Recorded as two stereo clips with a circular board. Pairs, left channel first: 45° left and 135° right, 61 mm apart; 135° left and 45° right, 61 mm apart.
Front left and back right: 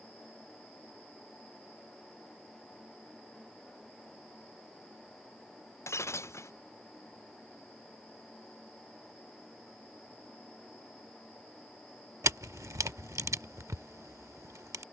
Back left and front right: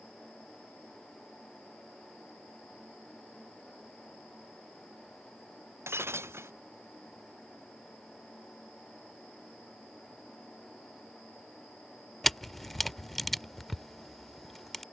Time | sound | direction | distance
5.9 | breaking glass | 5° left | ?
12.2 | a camera shutter | 135° right | ?